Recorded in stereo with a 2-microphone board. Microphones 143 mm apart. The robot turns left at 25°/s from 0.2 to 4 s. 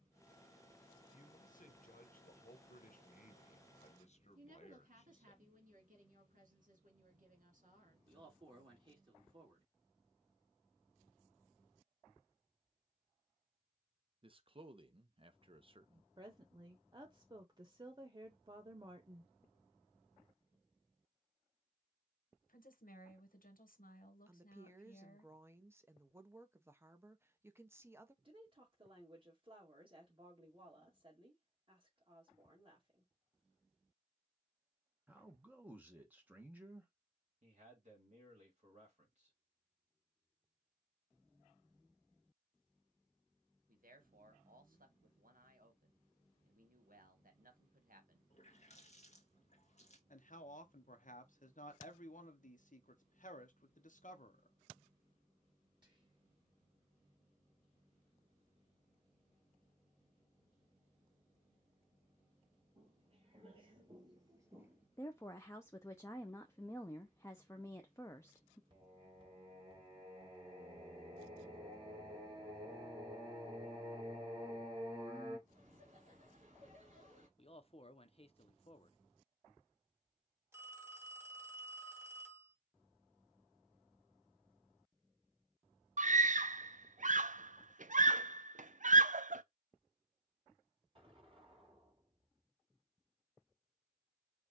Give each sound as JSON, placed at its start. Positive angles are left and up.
{"t": 1.1, "sound": "a man speaking", "azimuth_deg": 125, "distance_m": 1.0}
{"t": 4.3, "sound": "a woman speaking", "side_deg": -65, "distance_m": 2.0}
{"t": 8.1, "sound": "a man speaking", "side_deg": -35, "distance_m": 2.5}
{"t": 14.2, "sound": "a man speaking", "side_deg": -40, "distance_m": 0.7}
{"t": 16.2, "sound": "a woman speaking", "side_deg": -30, "distance_m": 0.7}
{"t": 22.5, "sound": "a woman speaking", "side_deg": 80, "distance_m": 1.2}
{"t": 24.3, "sound": "a woman speaking", "side_deg": -15, "distance_m": 0.8}
{"t": 28.2, "sound": "a woman speaking", "side_deg": -35, "distance_m": 2.5}
{"t": 35.1, "sound": "a man speaking", "side_deg": -15, "distance_m": 1.0}
{"t": 37.4, "sound": "a man speaking", "side_deg": -55, "distance_m": 2.0}
{"t": 43.7, "sound": "a man speaking", "side_deg": -80, "distance_m": 1.3}
{"t": 48.3, "sound": "a running tap", "side_deg": 50, "distance_m": 1.1}
{"t": 50.1, "sound": "a man speaking", "side_deg": 65, "distance_m": 0.9}
{"t": 55.8, "sound": "whispering", "side_deg": -35, "distance_m": 2.5}
{"t": 62.8, "sound": "footsteps", "side_deg": -50, "distance_m": 2.0}
{"t": 65.0, "sound": "a woman speaking", "side_deg": 20, "distance_m": 0.6}
{"t": 68.7, "sound": "singing", "side_deg": -35, "distance_m": 2.0}
{"t": 75.5, "sound": "laughter", "side_deg": -50, "distance_m": 2.5}
{"t": 77.4, "sound": "a man speaking", "side_deg": 45, "distance_m": 0.7}
{"t": 80.5, "sound": "a phone ringing", "side_deg": -15, "distance_m": 1.1}
{"t": 86.0, "sound": "a scream", "side_deg": -60, "distance_m": 0.5}
{"t": 91.0, "sound": "an explosion", "side_deg": -40, "distance_m": 2.5}